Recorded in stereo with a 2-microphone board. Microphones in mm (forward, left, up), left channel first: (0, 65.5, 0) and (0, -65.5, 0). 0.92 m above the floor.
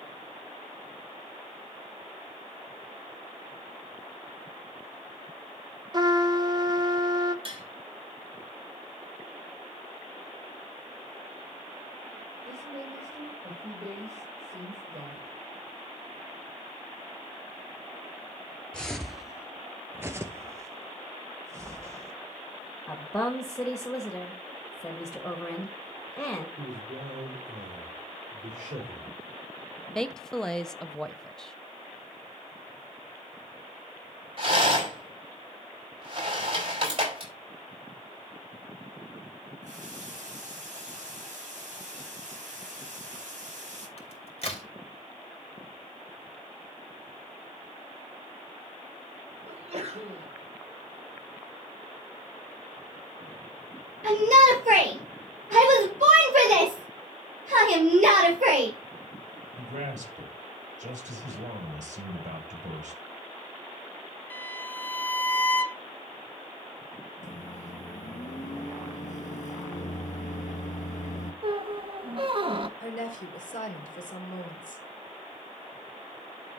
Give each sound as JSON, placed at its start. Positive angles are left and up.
{"t": 5.9, "sound": "a trumpet", "side_deg": -30, "distance_m": 0.8}
{"t": 7.5, "sound": "tapping", "side_deg": -45, "distance_m": 3.0}
{"t": 12.4, "sound": "a woman speaking", "side_deg": -45, "distance_m": 4.5}
{"t": 18.7, "sound": "footsteps", "side_deg": 5, "distance_m": 1.1}
{"t": 22.9, "sound": "a woman speaking", "side_deg": 20, "distance_m": 1.1}
{"t": 26.6, "sound": "a man speaking", "side_deg": -65, "distance_m": 3.0}
{"t": 29.9, "sound": "a woman speaking", "side_deg": 5, "distance_m": 0.7}
{"t": 34.4, "sound": "a rattle", "side_deg": -45, "distance_m": 5.0}
{"t": 39.6, "sound": "a running tap", "side_deg": -65, "distance_m": 5.5}
{"t": 44.0, "sound": "a crack", "side_deg": 50, "distance_m": 3.0}
{"t": 49.5, "sound": "a sneeze", "side_deg": -55, "distance_m": 3.5}
{"t": 54.0, "sound": "a shout", "side_deg": -80, "distance_m": 3.5}
{"t": 59.6, "sound": "a man speaking", "side_deg": -65, "distance_m": 5.0}
{"t": 64.3, "sound": "a violin", "side_deg": 15, "distance_m": 0.5}
{"t": 67.2, "sound": "a microwave", "side_deg": 70, "distance_m": 1.2}
{"t": 71.4, "sound": "a squeak", "side_deg": -40, "distance_m": 0.6}
{"t": 72.8, "sound": "a woman speaking", "side_deg": 80, "distance_m": 2.5}